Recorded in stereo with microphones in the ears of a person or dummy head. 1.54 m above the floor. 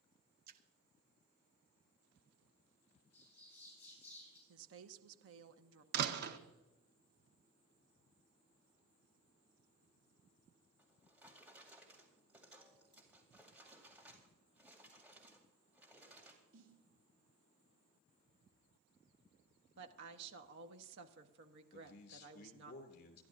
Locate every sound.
0.5 s a splash: 50° right (ahead or behind), 0.7 m
3.1 s a bird: 10° left (ahead or behind), 8.5 m
4.5 s a woman speaking: 75° right (ahead or behind), 1.0 m
5.9 s a door slam: 60° right (ahead or behind), 1.0 m
10.8 s a drawer: 15° right (ahead or behind), 2.5 m
16.5 s a snare drum: 75° right (ahead or behind), 2.5 m
19.8 s a woman speaking: 65° right (ahead or behind), 1.3 m
21.7 s a man speaking: 50° left (ahead or behind), 2.5 m